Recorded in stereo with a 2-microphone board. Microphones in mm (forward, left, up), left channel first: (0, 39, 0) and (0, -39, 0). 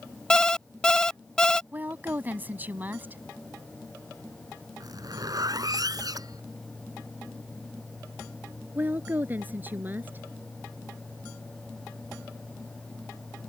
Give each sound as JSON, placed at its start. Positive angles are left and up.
{"t": 0.3, "sound": "an alarm clock", "side_deg": 10}
{"t": 1.7, "sound": "a woman speaking", "side_deg": -25}
{"t": 4.8, "sound": "a zipper", "side_deg": -55}
{"t": 8.8, "sound": "a woman speaking", "side_deg": -25}